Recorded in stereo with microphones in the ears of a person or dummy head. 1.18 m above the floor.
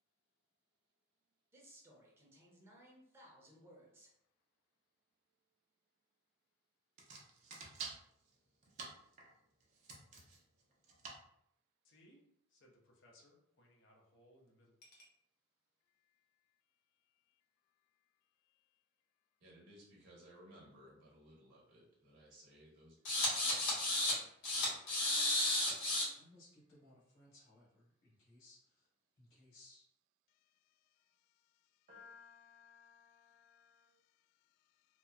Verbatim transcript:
This story contains nine thousand words. See? Said the professor, pointing out a hole in the middle. Yet it is because I remember but a little of it that I say those... I must get them out of France, however, in case... in case...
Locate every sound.
1.5 s a man speaking: 10° right (ahead or behind), 0.6 m
7.0 s chopping: 35° right (ahead or behind), 0.6 m
11.8 s a man speaking: 55° left (ahead or behind), 0.7 m
14.8 s a clink: 55° left (ahead or behind), 0.8 m
19.4 s a man speaking: 65° right (ahead or behind), 1.1 m
23.1 s a drill: 65° left (ahead or behind), 1.3 m
26.1 s a woman speaking: 70° left (ahead or behind), 1.4 m
31.9 s a piano: 40° right (ahead or behind), 1.0 m